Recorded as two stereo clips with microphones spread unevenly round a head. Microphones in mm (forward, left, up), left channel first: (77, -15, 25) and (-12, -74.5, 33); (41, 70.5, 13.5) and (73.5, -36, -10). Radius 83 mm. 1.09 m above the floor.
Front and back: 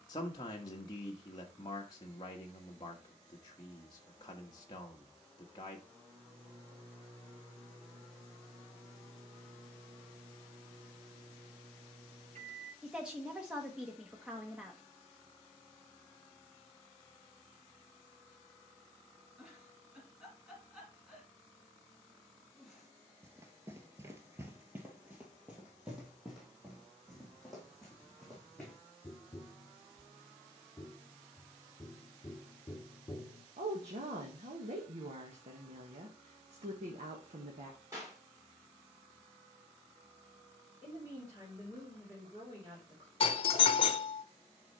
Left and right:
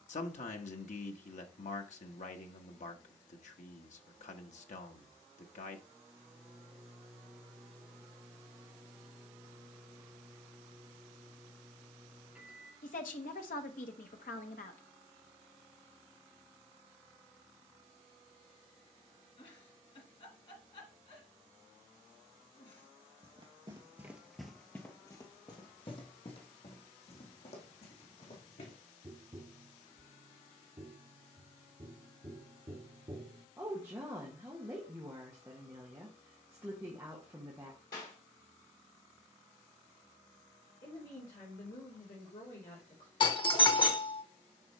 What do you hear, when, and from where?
0.1 s a man speaking: 95° left, 1.2 m
5.9 s a microwave: 155° right, 1.2 m
12.8 s a woman speaking: 130° left, 1.1 m
19.4 s a giggle: 130° left, 1.7 m
23.2 s running footsteps: 105° right, 1.3 m; by 28.8 s 120° left, 4 m
29.0 s tapping: 10° right, 0.7 m
33.6 s a woman speaking: 145° right, 1.4 m
37.9 s a clap: 145° left, 3.5 m
40.8 s a woman speaking: 140° left, 3 m
43.2 s a doorbell: 60° left, 1.0 m